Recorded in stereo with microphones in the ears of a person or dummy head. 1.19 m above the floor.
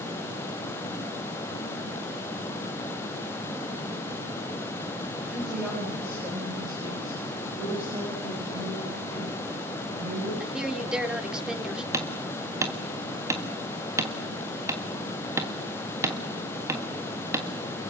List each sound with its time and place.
5.2 s a woman speaking: centre (ahead or behind), 4.5 m; by 10.3 s 40° right (ahead or behind), 7 m
10.4 s a woman speaking: 5° right (ahead or behind), 3 m
11.9 s hammering: 10° right (ahead or behind), 1.3 m